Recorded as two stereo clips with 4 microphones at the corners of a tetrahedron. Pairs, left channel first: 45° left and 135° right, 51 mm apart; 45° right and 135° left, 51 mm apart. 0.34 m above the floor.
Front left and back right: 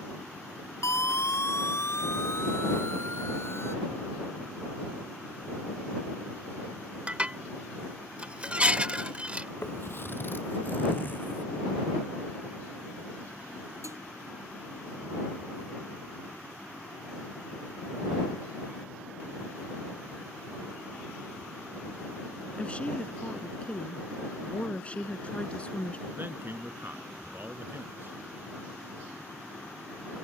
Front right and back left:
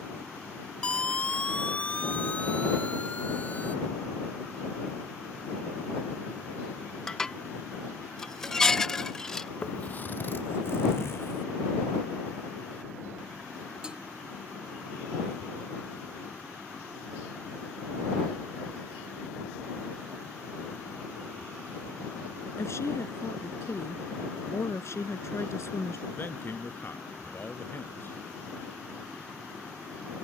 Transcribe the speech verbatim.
If she had fought with Kitty, or if she had tried to swim ashore. Then came the time of all the hens.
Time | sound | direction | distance
0.8 | a siren | 25° left | ?
7.1 | dishes clattering | 115° right | ?
9.6 | footsteps | 20° left | ?
13.8 | dishes clattering | 150° right | ?
22.6 | a woman speaking | 20° right | ?
26.1 | a man speaking | 90° right | ?